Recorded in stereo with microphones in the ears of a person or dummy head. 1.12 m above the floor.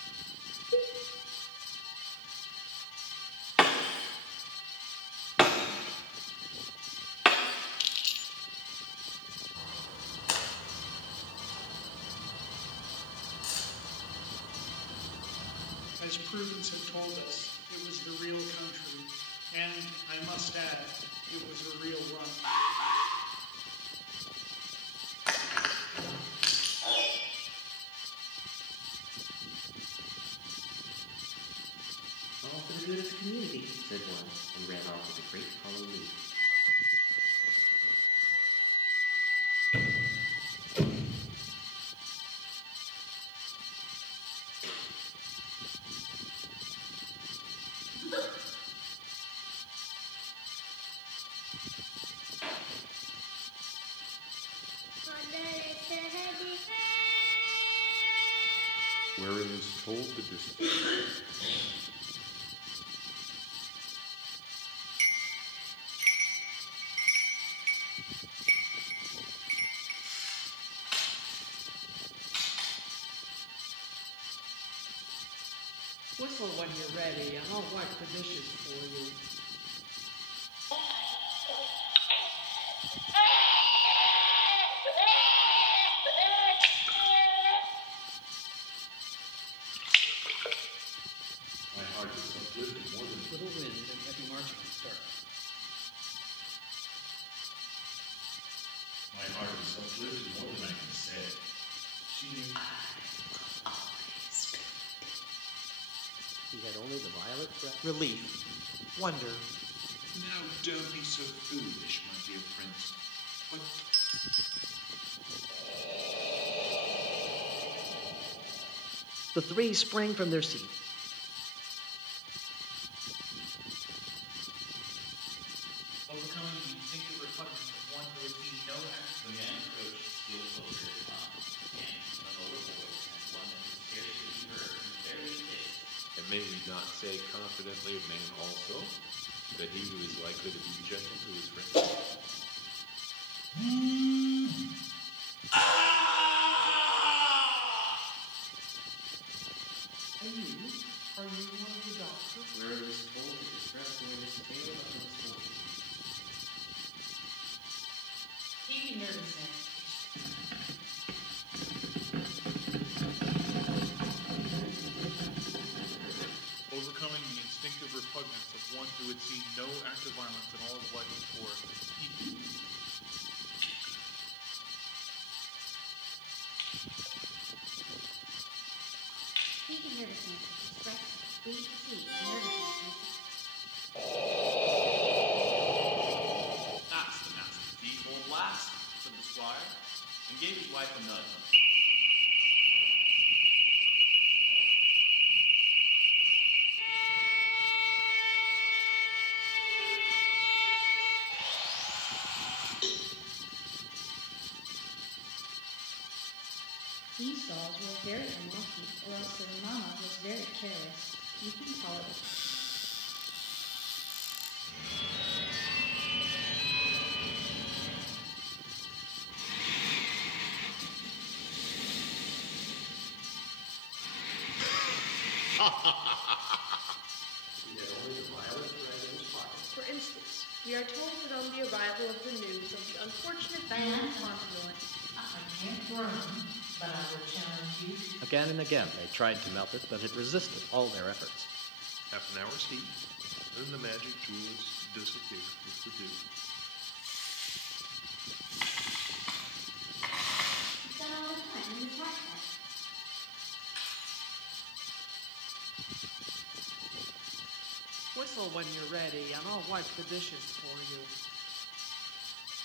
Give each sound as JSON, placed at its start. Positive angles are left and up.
{"t": 0.7, "sound": "a cowbell", "side_deg": 65, "distance_m": 1.5}
{"t": 3.6, "sound": "breaking glass", "side_deg": -10, "distance_m": 1.8}
{"t": 7.8, "sound": "keys jangling", "side_deg": 75, "distance_m": 0.9}
{"t": 9.6, "sound": "a splash", "side_deg": 75, "distance_m": 3.0}
{"t": 16.0, "sound": "a man speaking", "side_deg": 70, "distance_m": 2.0}
{"t": 22.4, "sound": "an alarm", "side_deg": 20, "distance_m": 2.5}
{"t": 25.3, "sound": "crushing", "side_deg": -5, "distance_m": 1.7}
{"t": 26.8, "sound": "a piano", "side_deg": 10, "distance_m": 3.0}
{"t": 32.4, "sound": "a man speaking", "side_deg": 50, "distance_m": 1.5}
{"t": 36.3, "sound": "a flute", "side_deg": 20, "distance_m": 3.5}
{"t": 39.7, "sound": "a thud", "side_deg": -5, "distance_m": 2.0}
{"t": 44.6, "sound": "a snare drum", "side_deg": 40, "distance_m": 7.0}
{"t": 47.9, "sound": "a giggle", "side_deg": 5, "distance_m": 4.5}
{"t": 52.4, "sound": "a gunshot", "side_deg": -10, "distance_m": 1.4}
{"t": 55.1, "sound": "singing", "side_deg": -45, "distance_m": 0.9}
{"t": 56.7, "sound": "a violin", "side_deg": -30, "distance_m": 1.7}
{"t": 59.2, "sound": "a man speaking", "side_deg": 5, "distance_m": 0.7}
{"t": 60.6, "sound": "a cough", "side_deg": 40, "distance_m": 5.0}
{"t": 65.0, "sound": "a bell", "side_deg": -40, "distance_m": 0.7}
{"t": 70.0, "sound": "a camera shutter", "side_deg": -5, "distance_m": 7.0}
{"t": 76.2, "sound": "a woman speaking", "side_deg": -55, "distance_m": 1.1}
{"t": 80.7, "sound": "a baby crying", "side_deg": 40, "distance_m": 0.7}
{"t": 86.6, "sound": "a splash", "side_deg": -10, "distance_m": 0.8}
{"t": 91.7, "sound": "a man speaking", "side_deg": -35, "distance_m": 4.0}
{"t": 93.3, "sound": "a man speaking", "side_deg": -40, "distance_m": 1.5}
{"t": 99.1, "sound": "a man speaking", "side_deg": 10, "distance_m": 7.0}
{"t": 102.5, "sound": "whispering", "side_deg": 65, "distance_m": 2.5}
{"t": 106.5, "sound": "a man speaking", "side_deg": -30, "distance_m": 0.7}
{"t": 107.8, "sound": "a man speaking", "side_deg": 15, "distance_m": 0.7}
{"t": 110.0, "sound": "a man speaking", "side_deg": 55, "distance_m": 2.0}
{"t": 113.9, "sound": "a doorbell", "side_deg": -30, "distance_m": 1.4}
{"t": 115.5, "sound": "breathing", "side_deg": 50, "distance_m": 6.0}
{"t": 119.3, "sound": "a man speaking", "side_deg": -5, "distance_m": 0.6}
{"t": 126.1, "sound": "a man speaking", "side_deg": -5, "distance_m": 4.5}
{"t": 129.2, "sound": "a man speaking", "side_deg": 30, "distance_m": 7.0}
{"t": 136.2, "sound": "a man speaking", "side_deg": 15, "distance_m": 1.3}
{"t": 141.7, "sound": "a whoosh", "side_deg": 25, "distance_m": 0.9}
{"t": 143.5, "sound": "a phone buzzing", "side_deg": 45, "distance_m": 6.5}
{"t": 145.5, "sound": "a scream", "side_deg": 65, "distance_m": 3.5}
{"t": 150.2, "sound": "a woman speaking", "side_deg": -20, "distance_m": 1.7}
{"t": 152.5, "sound": "a man speaking", "side_deg": 65, "distance_m": 2.5}
{"t": 158.7, "sound": "a woman speaking", "side_deg": 10, "distance_m": 4.5}
{"t": 160.2, "sound": "cutlery clinking", "side_deg": -50, "distance_m": 0.8}
{"t": 166.7, "sound": "a man speaking", "side_deg": 10, "distance_m": 1.1}
{"t": 172.2, "sound": "a whoosh", "side_deg": 35, "distance_m": 5.0}
{"t": 173.6, "sound": "a splash", "side_deg": 10, "distance_m": 0.8}
{"t": 179.7, "sound": "a woman speaking", "side_deg": -70, "distance_m": 1.3}
{"t": 182.1, "sound": "a ringtone", "side_deg": 85, "distance_m": 4.5}
{"t": 183.9, "sound": "breathing", "side_deg": 5, "distance_m": 0.5}
{"t": 186.9, "sound": "a man speaking", "side_deg": 65, "distance_m": 1.9}
{"t": 191.5, "sound": "an alarm", "side_deg": -10, "distance_m": 3.5}
{"t": 196.8, "sound": "a violin", "side_deg": 35, "distance_m": 1.3}
{"t": 201.3, "sound": "sawing", "side_deg": 20, "distance_m": 4.5}
{"t": 202.8, "sound": "a cowbell", "side_deg": 25, "distance_m": 1.1}
{"t": 207.2, "sound": "a woman speaking", "side_deg": 35, "distance_m": 1.0}
{"t": 212.2, "sound": "a cupboard door", "side_deg": 60, "distance_m": 1.8}
{"t": 214.6, "sound": "a phone ringing", "side_deg": 50, "distance_m": 3.5}
{"t": 219.3, "sound": "breathing", "side_deg": 55, "distance_m": 1.0}
{"t": 224.6, "sound": "laughter", "side_deg": 40, "distance_m": 0.7}
{"t": 227.6, "sound": "a man speaking", "side_deg": 65, "distance_m": 4.0}
{"t": 229.8, "sound": "a woman speaking", "side_deg": 45, "distance_m": 1.5}
{"t": 233.7, "sound": "a woman speaking", "side_deg": 75, "distance_m": 7.0}
{"t": 235.3, "sound": "a woman speaking", "side_deg": 15, "distance_m": 7.0}
{"t": 238.2, "sound": "a man speaking", "side_deg": -80, "distance_m": 0.5}
{"t": 242.1, "sound": "a man speaking", "side_deg": -75, "distance_m": 0.9}
{"t": 247.0, "sound": "a dropped coin", "side_deg": 0, "distance_m": 1.0}
{"t": 250.8, "sound": "a woman speaking", "side_deg": 15, "distance_m": 7.5}
{"t": 253.8, "sound": "cutlery clinking", "side_deg": 65, "distance_m": 4.0}
{"t": 258.1, "sound": "a woman speaking", "side_deg": -80, "distance_m": 0.7}